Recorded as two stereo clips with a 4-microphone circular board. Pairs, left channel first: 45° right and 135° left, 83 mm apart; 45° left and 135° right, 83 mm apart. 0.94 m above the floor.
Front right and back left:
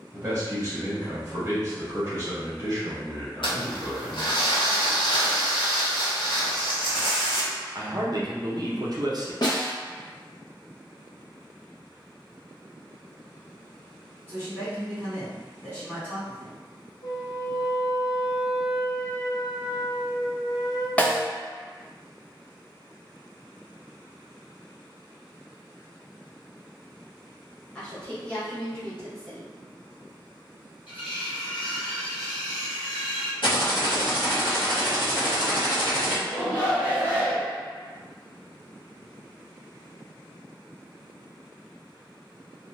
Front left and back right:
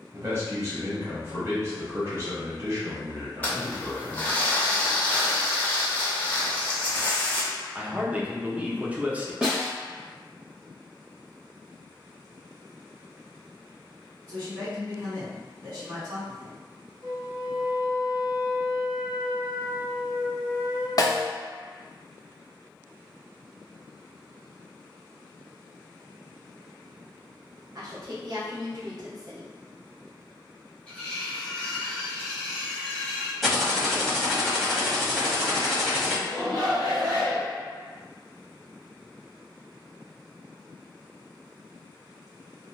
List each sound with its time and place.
0.1 s a man speaking: 175° right, 1.1 m
3.4 s crumpling: 25° right, 0.8 m
7.8 s a man speaking: 155° left, 0.5 m
9.4 s a snare drum: 60° right, 1.3 m
14.3 s a man speaking: 110° right, 1.4 m
17.0 s a flute: 65° right, 0.6 m
21.0 s a snare drum: 25° left, 0.5 m
27.8 s a woman speaking: 120° right, 1.2 m
30.9 s cutlery clinking: 30° right, 0.8 m
33.4 s typing on a keyboard: 45° right, 1.2 m
36.2 s a shout: 105° right, 1.6 m